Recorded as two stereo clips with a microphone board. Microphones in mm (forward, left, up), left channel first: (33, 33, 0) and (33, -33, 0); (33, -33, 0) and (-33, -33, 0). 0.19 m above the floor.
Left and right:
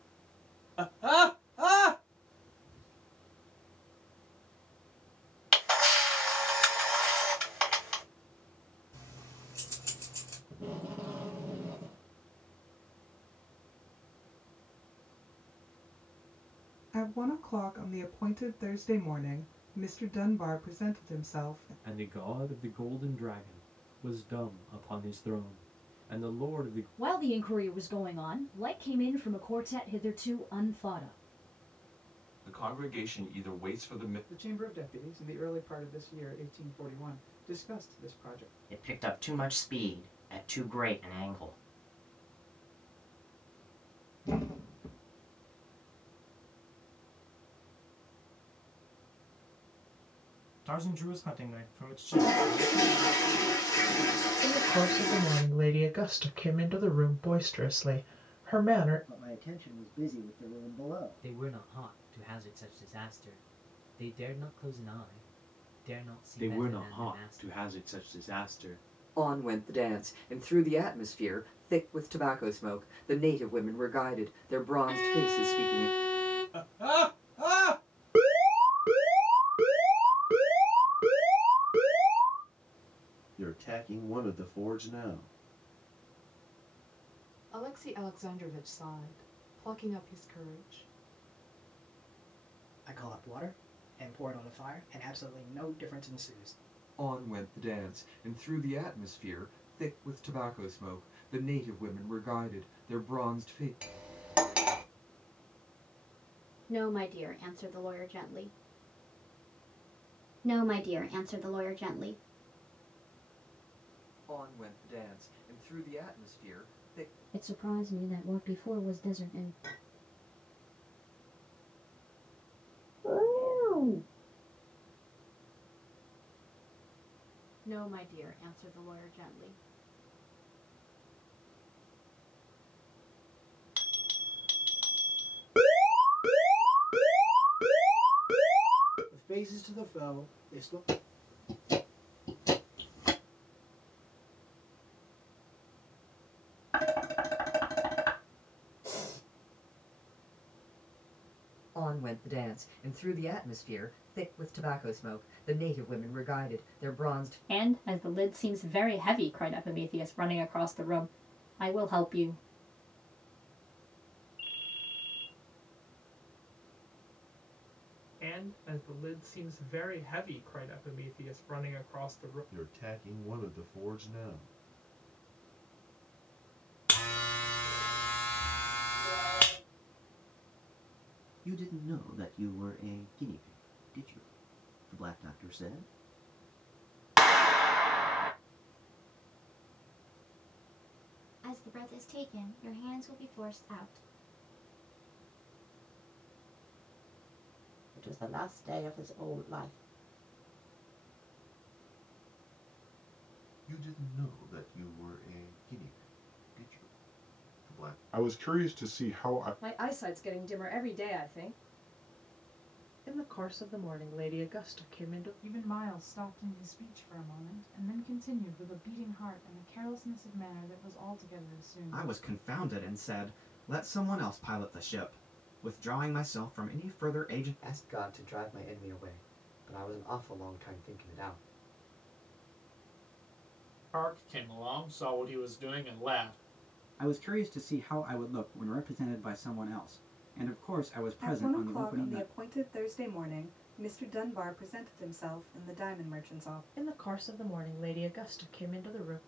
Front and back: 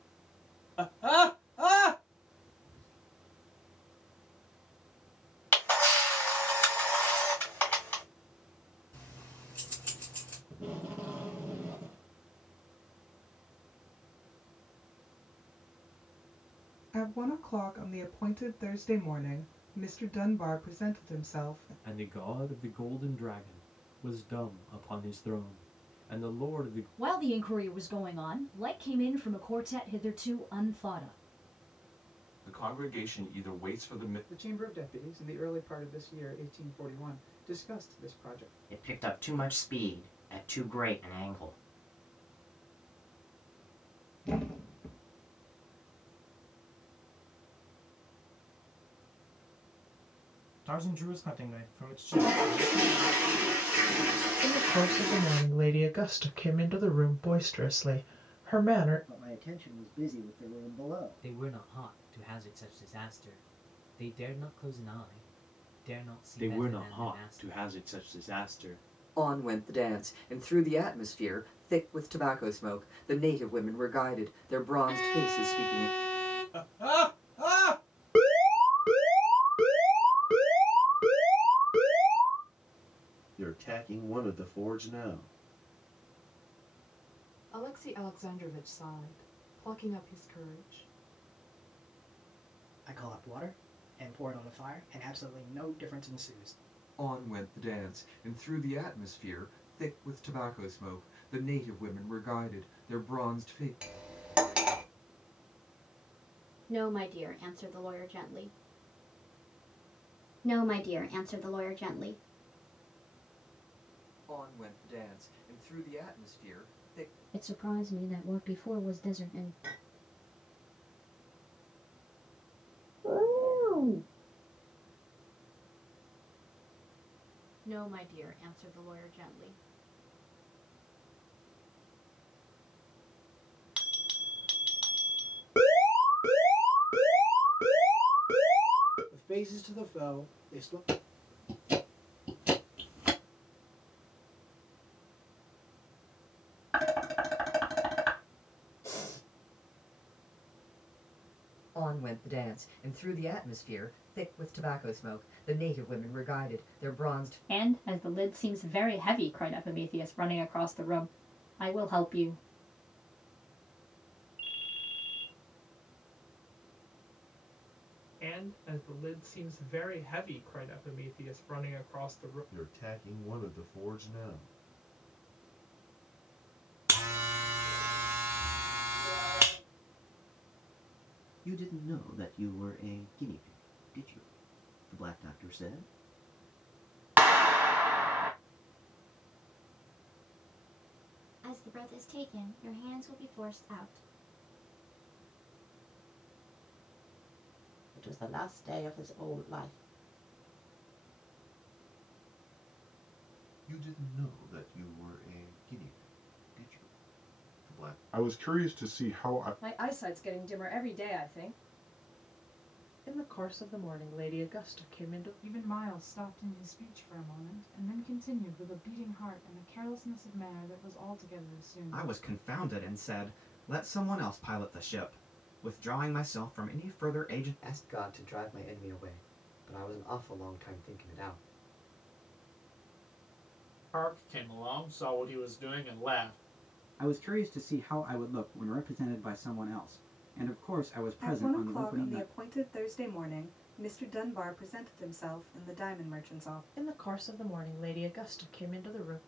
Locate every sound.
0.8 s a scream: 25° left, 1.1 m
2.6 s whispering: 40° right, 1.3 m
5.5 s a camera shutter: 30° left, 1.9 m
8.9 s keys jangling: 60° left, 1.6 m
10.5 s tape being pulled: 130° right, 1.4 m
16.9 s a woman speaking: 55° left, 2 m
21.8 s a man speaking: 55° right, 1.2 m
27.0 s a woman speaking: 105° left, 2.0 m
32.5 s a man speaking: 20° left, 1.8 m
34.3 s a man speaking: 60° left, 1.7 m
38.7 s a man speaking: 30° left, 1.4 m
44.2 s a thud: 75° left, 0.9 m
50.6 s a man speaking: 160° right, 1.7 m
52.1 s a toilet flushing: 115° left, 0.8 m
54.4 s a woman speaking: 125° right, 1.3 m
59.1 s a man speaking: 115° left, 2 m
61.2 s a man speaking: 95° right, 1.2 m
66.4 s a man speaking: 125° left, 1.9 m
69.2 s a woman speaking: 70° left, 1.7 m
74.9 s a violin: 45° left, 0.5 m
76.5 s a scream: 30° left, 1.5 m
78.2 s an alarm: 65° right, 0.8 m
83.4 s a man speaking: 50° left, 1.3 m
87.5 s a woman speaking: 10° left, 1.8 m
92.9 s a man speaking: 130° left, 1.0 m
97.0 s a woman speaking: 70° right, 1.6 m
103.8 s cutlery clinking: 130° right, 0.6 m
106.7 s a woman speaking: 130° left, 1.5 m
110.4 s a woman speaking: 45° right, 1.2 m
114.3 s a woman speaking: 90° left, 1.7 m
117.3 s a woman speaking: 55° left, 1.2 m
119.6 s a clink: 115° left, 1.5 m
123.0 s a cat meowing: 175° left, 0.5 m
127.7 s a woman speaking: 110° left, 2 m
133.8 s a bell: 120° right, 0.7 m
135.6 s an alarm: 10° right, 0.9 m
139.1 s a man speaking: 60° left, 1.9 m
140.9 s ticking: 110° left, 1.3 m
146.7 s dishes clattering: 85° left, 1.6 m
148.8 s breathing: 45° left, 1.1 m
151.8 s a woman speaking: 55° left, 2.0 m
157.5 s a woman speaking: 15° left, 1.1 m
164.4 s a ringtone: 135° right, 0.9 m
168.2 s a woman speaking: 60° left, 2.0 m
172.5 s a man speaking: 25° right, 1.4 m
176.9 s a buzzer: 145° left, 0.6 m
181.4 s a man speaking: 30° right, 2.0 m
187.2 s a clap: 170° right, 1.3 m
191.4 s a woman speaking: 155° left, 1.6 m
197.9 s a woman speaking: 80° right, 1.3 m
203.7 s a man speaking: 105° left, 1.7 m
208.1 s a man speaking: 170° left, 1.3 m
209.6 s a woman speaking: 30° left, 1.2 m
213.1 s a woman speaking: 30° left, 1.0 m
215.4 s a woman speaking: 55° left, 1.6 m
221.9 s a man speaking: 60° left, 2 m
227.6 s a man speaking: 60° left, 1.7 m
233.9 s a man speaking: 15° left, 1.6 m
237.0 s a man speaking: 170° right, 1.3 m
241.2 s a woman speaking: 45° right, 1.6 m
246.8 s a woman speaking: 65° left, 1.3 m